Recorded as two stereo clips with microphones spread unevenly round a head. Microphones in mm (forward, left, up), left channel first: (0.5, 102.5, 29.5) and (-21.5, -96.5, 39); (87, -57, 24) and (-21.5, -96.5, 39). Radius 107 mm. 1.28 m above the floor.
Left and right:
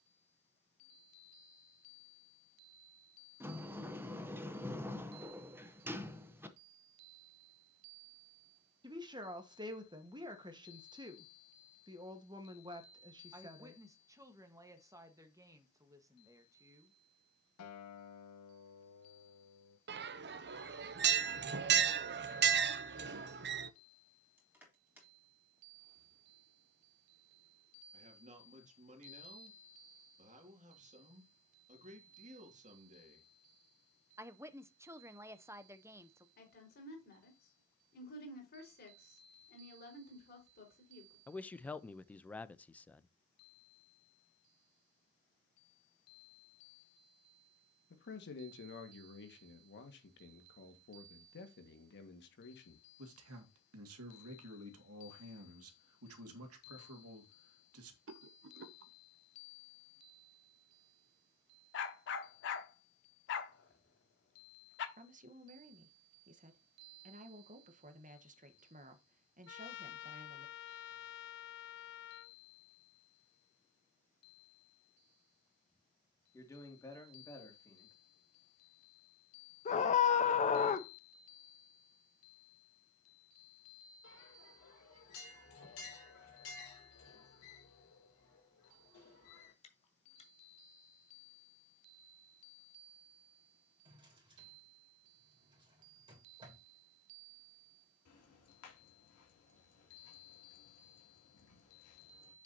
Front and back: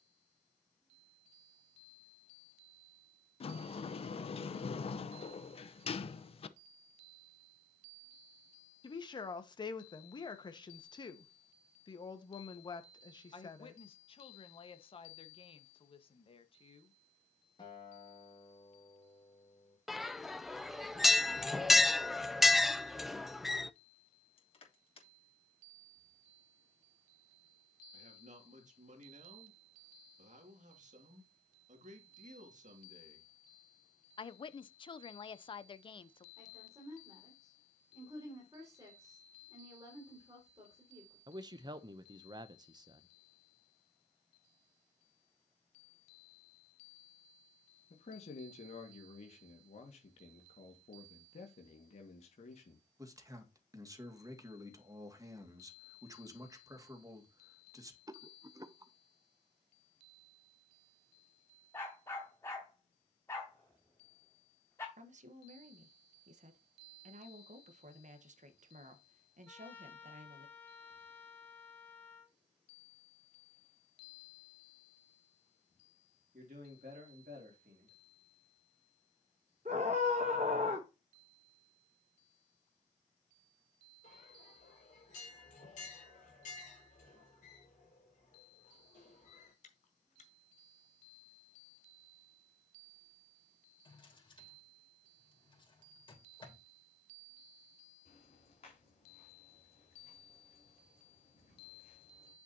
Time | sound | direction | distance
3.4 | a sliding door | 15° right | 0.7 m
8.8 | a woman speaking | 25° right | 1.4 m
13.3 | a woman speaking | 20° right | 1.4 m
17.6 | a guitar | 85° left | 1.5 m
19.9 | a bell | 70° right | 0.6 m
24.4 | crushing | 15° right | 3.5 m
27.9 | a man speaking | 150° right | 2.5 m
34.2 | a woman speaking | 20° right | 0.6 m
36.4 | a woman speaking | 125° left | 4.5 m
41.3 | a man speaking | 160° left | 0.6 m
47.9 | a man speaking | 50° left | 1.8 m
53.0 | a man speaking | 100° right | 2 m
58.1 | a rattle | 95° right | 0.8 m
61.7 | a dog barking | 100° left | 1.1 m
65.0 | a woman speaking | 150° right | 1.2 m
69.5 | a trumpet | 90° left | 0.6 m
76.3 | a man speaking | 160° left | 2.5 m
79.7 | a scream | 140° left | 0.9 m
84.0 | a bell | 60° left | 5 m
89.6 | chewing | 25° left | 1.8 m
93.8 | a drawer | 30° right | 3 m
98.0 | ticking | 75° left | 3 m